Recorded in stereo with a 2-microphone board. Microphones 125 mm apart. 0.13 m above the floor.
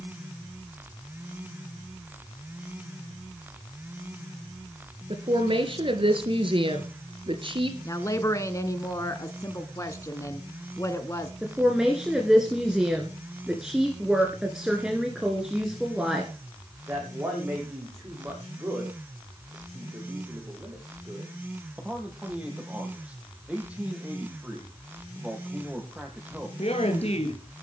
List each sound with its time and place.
5.1 s a woman speaking: 45° right (ahead or behind), 2.5 m
7.8 s a woman speaking: 25° left (ahead or behind), 1.2 m
11.4 s a woman speaking: 5° right (ahead or behind), 1.9 m
16.9 s a man speaking: 20° right (ahead or behind), 7.5 m
21.8 s a man speaking: 10° right (ahead or behind), 4.5 m
26.6 s a man speaking: 55° left (ahead or behind), 3 m